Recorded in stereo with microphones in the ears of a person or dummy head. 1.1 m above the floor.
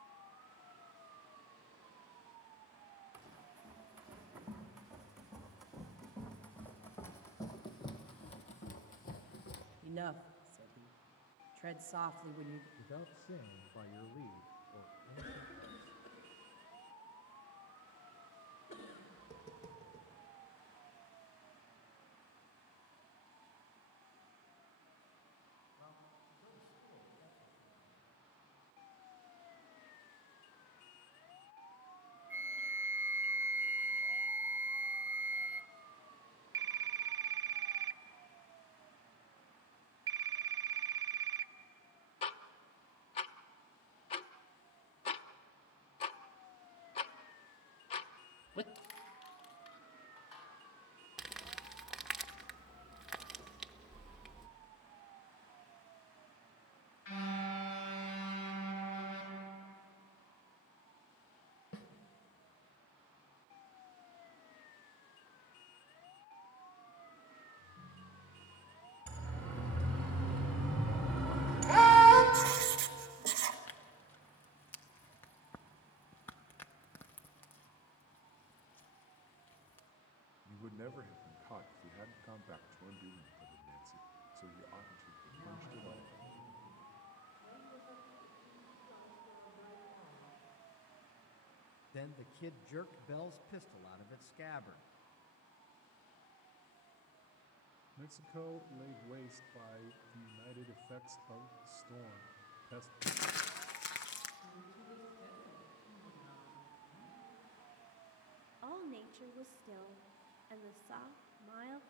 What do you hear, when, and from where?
3.1 s running footsteps: 10° right (ahead or behind), 4 m; by 9.7 s 50° left (ahead or behind), 1.7 m
9.8 s a woman speaking: 40° right (ahead or behind), 0.9 m
12.8 s a man speaking: 55° left (ahead or behind), 0.7 m
15.2 s a cough: 40° left (ahead or behind), 4 m
19.2 s tapping: 15° left (ahead or behind), 5 m
25.8 s a man speaking: 65° left (ahead or behind), 5 m
32.3 s a flute: 10° right (ahead or behind), 0.7 m
36.5 s a phone ringing: 20° right (ahead or behind), 0.8 m
42.2 s ticking: 35° left (ahead or behind), 0.6 m
48.8 s crushing: 35° left (ahead or behind), 7.5 m
51.2 s crumpling: centre (ahead or behind), 0.7 m
57.0 s a car horn: 75° left (ahead or behind), 8 m
61.7 s a snare drum: 75° left (ahead or behind), 2 m
67.6 s a ringtone: 35° left (ahead or behind), 8.5 m
69.1 s a siren: 10° left (ahead or behind), 6 m; by 72.2 s centre (ahead or behind), 4.5 m
72.3 s writing: 55° right (ahead or behind), 1.5 m
73.7 s tearing paper: 10° left (ahead or behind), 0.6 m
80.5 s a man speaking: 20° right (ahead or behind), 1.0 m
85.3 s a man speaking: 45° left (ahead or behind), 8.5 m
87.4 s a woman speaking: 50° left (ahead or behind), 3.5 m
91.9 s a man speaking: 55° left (ahead or behind), 0.8 m
98.0 s a man speaking: 15° right (ahead or behind), 0.7 m
103.0 s crumpling: 55° left (ahead or behind), 1.0 m
104.4 s a woman speaking: 55° left (ahead or behind), 5 m
108.6 s a woman speaking: 40° right (ahead or behind), 0.9 m